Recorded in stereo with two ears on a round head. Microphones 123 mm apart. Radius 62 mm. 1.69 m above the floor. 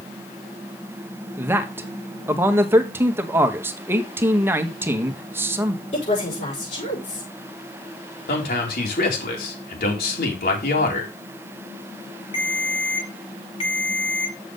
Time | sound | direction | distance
1.4 | a man speaking | 15° right (ahead or behind) | 1.3 m
5.9 | a woman speaking | 45° left (ahead or behind) | 6 m
8.3 | a man speaking | 75° left (ahead or behind) | 3.5 m
12.3 | a ringtone | 40° left (ahead or behind) | 6.5 m